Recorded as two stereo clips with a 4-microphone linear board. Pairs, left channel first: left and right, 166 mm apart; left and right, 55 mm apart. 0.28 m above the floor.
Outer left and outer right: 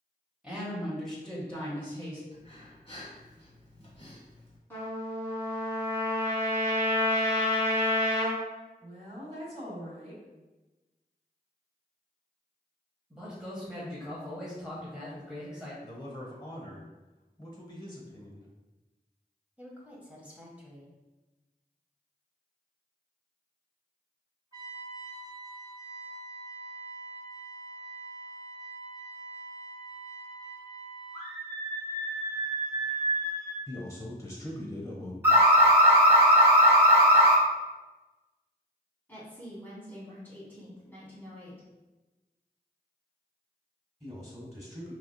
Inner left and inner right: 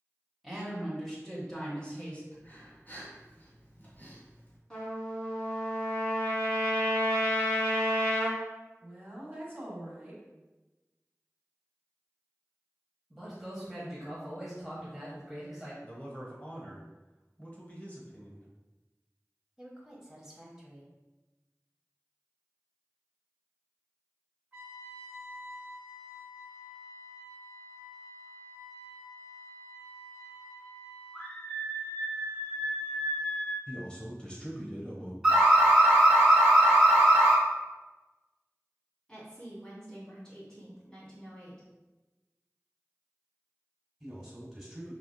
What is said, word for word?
Adam understood Dinah's haste. Well, that's all right. But those Merdukov always talked of that with great excitement. The lover of honor, what will be his opinion? They were quite satisfactory. He also distributed a load. At sea, Wednesday, March eighteenth, nineteen oh eight. He also distributed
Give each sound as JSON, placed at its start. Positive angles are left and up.
{"t": 0.4, "sound": "a woman speaking", "side_deg": -5, "distance_m": 1.5}
{"t": 2.3, "sound": "breathing", "side_deg": 35, "distance_m": 1.3}
{"t": 4.7, "sound": "a trumpet", "side_deg": 15, "distance_m": 1.7}
{"t": 8.8, "sound": "a woman speaking", "side_deg": -40, "distance_m": 2.0}
{"t": 13.1, "sound": "a man speaking", "side_deg": -5, "distance_m": 1.1}
{"t": 15.8, "sound": "a man speaking", "side_deg": 25, "distance_m": 1.1}
{"t": 19.6, "sound": "a woman speaking", "side_deg": -10, "distance_m": 1.1}
{"t": 24.5, "sound": "a trumpet", "side_deg": -25, "distance_m": 1.5}
{"t": 31.1, "sound": "a scream", "side_deg": 30, "distance_m": 1.8}
{"t": 33.7, "sound": "a man speaking", "side_deg": 20, "distance_m": 1.0}
{"t": 35.2, "sound": "an alarm", "side_deg": -15, "distance_m": 1.8}
{"t": 39.1, "sound": "a woman speaking", "side_deg": 10, "distance_m": 1.9}
{"t": 44.0, "sound": "a man speaking", "side_deg": -15, "distance_m": 1.4}